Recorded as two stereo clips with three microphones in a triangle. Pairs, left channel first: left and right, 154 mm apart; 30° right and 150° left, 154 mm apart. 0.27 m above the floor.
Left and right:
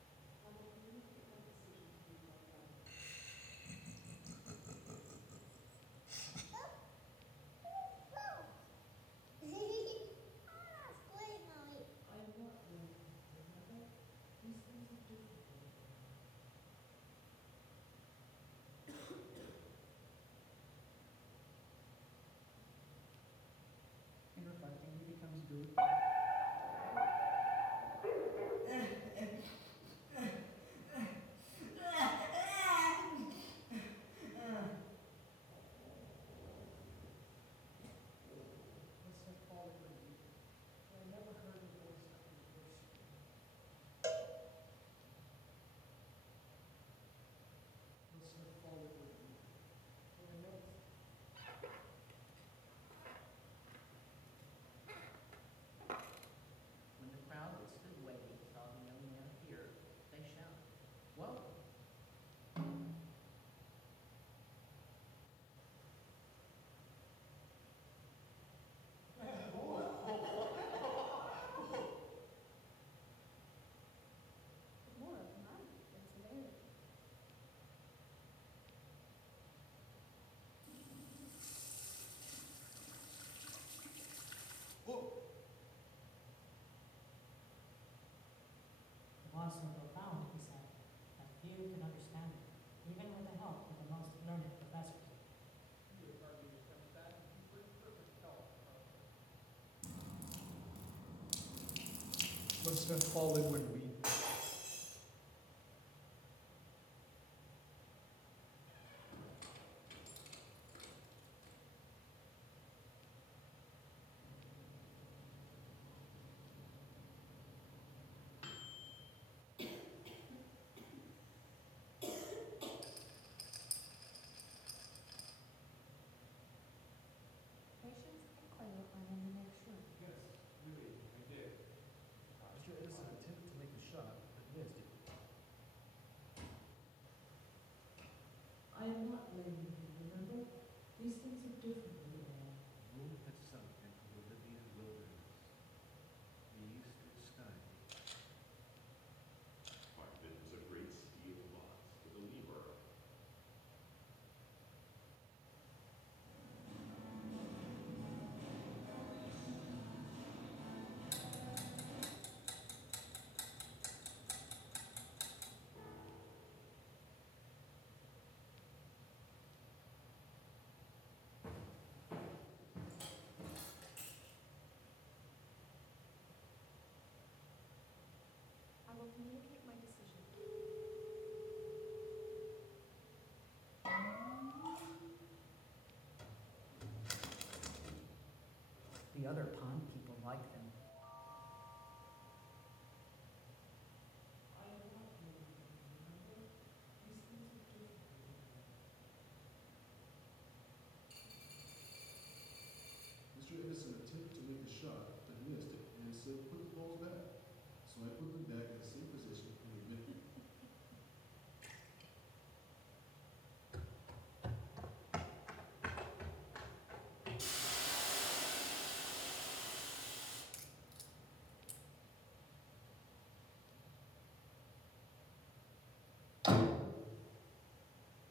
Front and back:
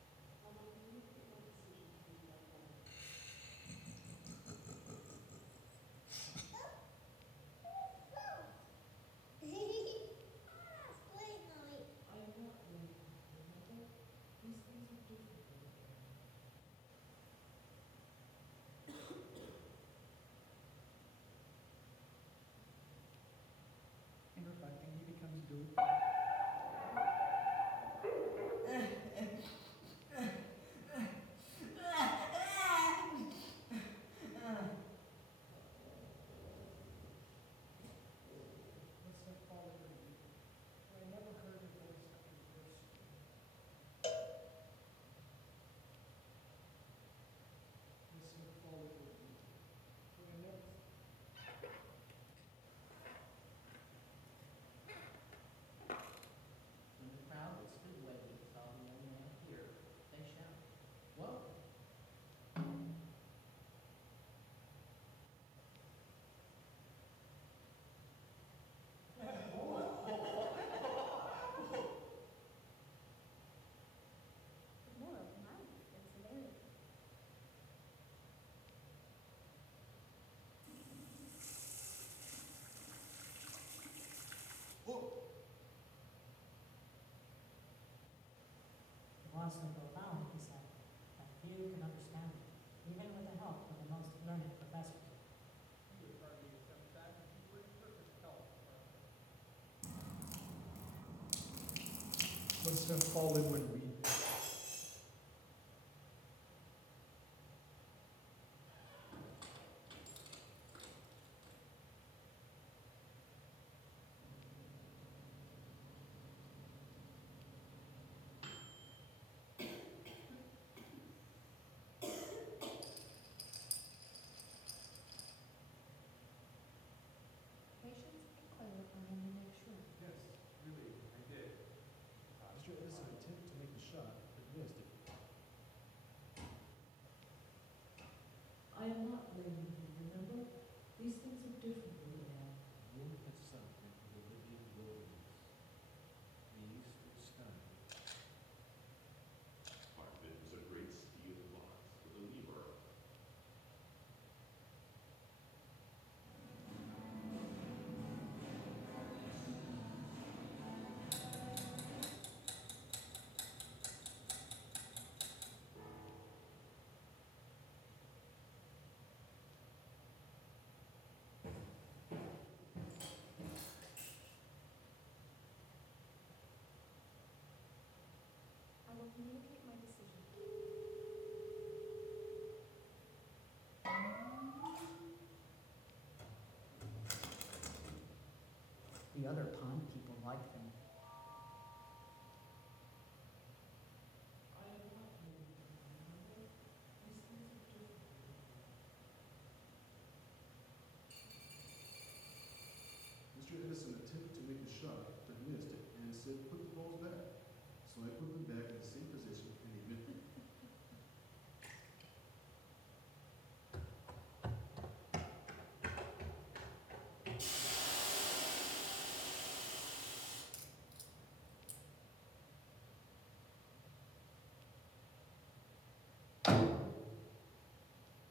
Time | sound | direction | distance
0.4 | a woman speaking | 155° left | 4 m
2.9 | laughter | 30° left | 1.1 m
6.5 | a child speaking | 45° right | 1.0 m
12.0 | a woman speaking | 145° left | 3.5 m
18.9 | a cough | 110° left | 1.7 m
24.4 | a man speaking | 145° right | 1.3 m
25.8 | a fire alarm | 80° left | 2.0 m
28.6 | crying | 125° right | 2.5 m
35.5 | a zipper | 165° left | 4 m
39.0 | a man speaking | 145° right | 1.1 m
44.0 | a cowbell | 30° right | 0.7 m
48.1 | a man speaking | 145° left | 2 m
50.6 | a squeak | 60° right | 0.5 m
57.0 | a man speaking | straight behind | 1.2 m
62.6 | a snare drum | 135° right | 2 m
69.2 | laughter | 90° left | 1.2 m
74.9 | a woman speaking | 100° right | 1.0 m
80.6 | a running tap | 95° left | 0.7 m
84.8 | a shout | 110° left | 1.0 m
89.2 | a man speaking | 100° left | 1.6 m
95.9 | a woman speaking | 135° right | 1.2 m
99.8 | dripping | 140° right | 0.8 m
102.6 | a man speaking | 175° right | 0.9 m
104.0 | breaking glass | 175° right | 2.5 m
108.7 | a squeak | 100° left | 1.7 m
114.2 | a microwave | 120° left | 1.6 m
119.6 | a cough | 140° right | 2.5 m
122.8 | a rattle | 175° left | 1.5 m
127.8 | a woman speaking | 60° right | 1.3 m
130.0 | a man speaking | 95° left | 1.6 m
132.5 | a man speaking | 30° right | 1.0 m
135.1 | an alarm clock | 145° left | 3 m
138.7 | a woman speaking | 155° right | 3.5 m
142.8 | a man speaking | 165° left | 1.1 m
147.9 | a camera shutter | 85° right | 1.2 m
149.9 | a man speaking | 120° left | 2 m
156.2 | singing | 130° right | 1.3 m
161.1 | ticking | 150° left | 1.4 m
165.8 | a piano | 140° left | 3 m
171.4 | footsteps | 165° left | 1.3 m
172.9 | a dropped coin | 175° left | 4 m
178.9 | a woman speaking | 175° right | 0.9 m
180.3 | a phone ringing | 130° left | 2.5 m
183.8 | a bell | 140° left | 3 m
186.2 | a cupboard door | 10° left | 0.9 m
189.1 | a woman speaking | 40° right | 0.9 m
190.8 | a chime | 170° right | 2 m
194.5 | a woman speaking | 115° left | 2.5 m
201.1 | a dropped coin | 175° right | 3 m
203.3 | a man speaking | 145° right | 2.5 m
210.1 | a giggle | 75° right | 1.3 m
211.6 | a splash | 115° right | 2 m
213.7 | running footsteps | 85° right | 0.8 m
217.4 | a hiss | straight behind | 2.5 m
220.5 | a crack | 175° left | 1.0 m
226.4 | a door slam | 110° right | 1.1 m